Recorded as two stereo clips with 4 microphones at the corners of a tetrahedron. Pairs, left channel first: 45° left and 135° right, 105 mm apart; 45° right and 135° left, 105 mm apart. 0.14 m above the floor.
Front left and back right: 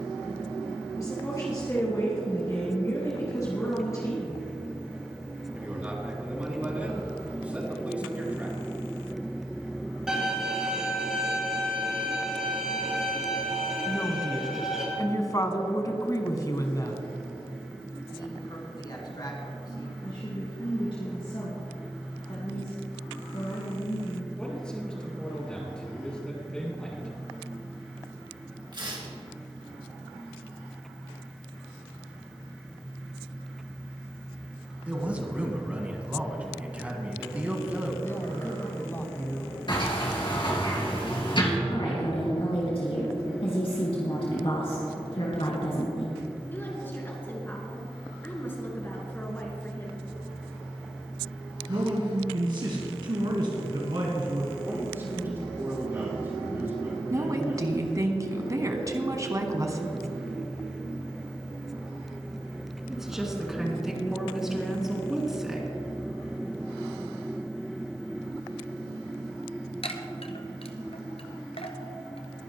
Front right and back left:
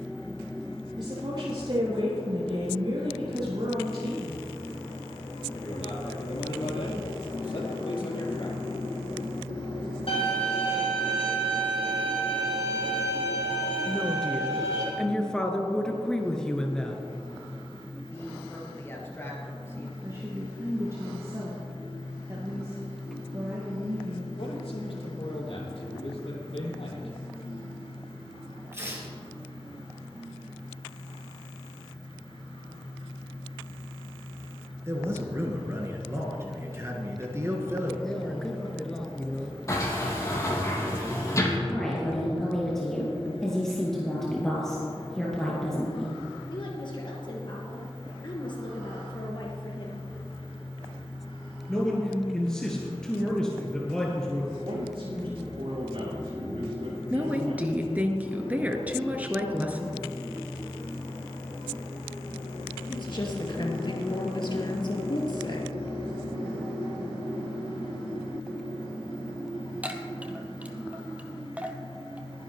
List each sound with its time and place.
1.0 s a woman speaking: 100° left, 3.5 m
5.5 s a man speaking: 60° right, 3 m
10.1 s a violin: 50° right, 4.5 m
13.9 s a woman speaking: 30° left, 1.2 m
18.1 s a man speaking: 10° left, 2 m
20.0 s a woman speaking: 75° left, 2.5 m
24.4 s a man speaking: 35° right, 3.5 m
28.7 s tearing paper: 165° right, 2.5 m
34.9 s a man speaking: 160° left, 1.6 m
38.0 s a man speaking: 30° left, 1.2 m
39.7 s a sliding door: 10° left, 3 m
41.7 s a woman speaking: 40° left, 2.5 m
46.5 s a woman speaking: 20° right, 2 m
51.7 s a man speaking: 125° right, 1.6 m
54.6 s a man speaking: 160° left, 5 m
57.1 s a woman speaking: 165° right, 1.2 m
62.9 s a woman speaking: 50° right, 2.5 m
69.8 s a chime: 60° left, 1.0 m